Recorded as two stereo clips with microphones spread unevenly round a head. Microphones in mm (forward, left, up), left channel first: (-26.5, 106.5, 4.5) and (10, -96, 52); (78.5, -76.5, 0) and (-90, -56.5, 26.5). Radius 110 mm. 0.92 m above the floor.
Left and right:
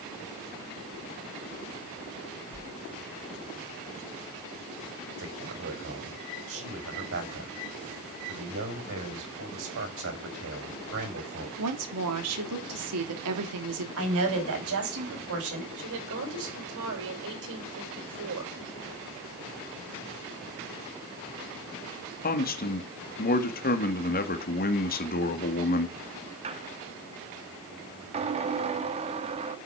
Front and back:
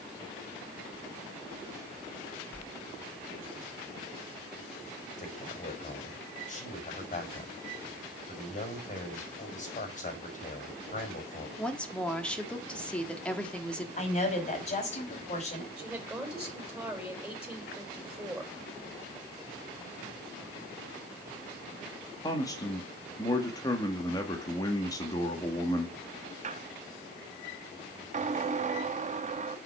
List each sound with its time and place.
2.5 s a whoosh: 90° right, 4 m
5.2 s a man speaking: 50° right, 5.5 m
11.6 s a woman speaking: 90° right, 2.5 m
14.0 s a woman speaking: 55° right, 5.5 m
15.8 s a woman speaking: 105° right, 5.5 m
22.2 s a man speaking: 65° left, 1.7 m
26.4 s a squeak: 140° right, 0.8 m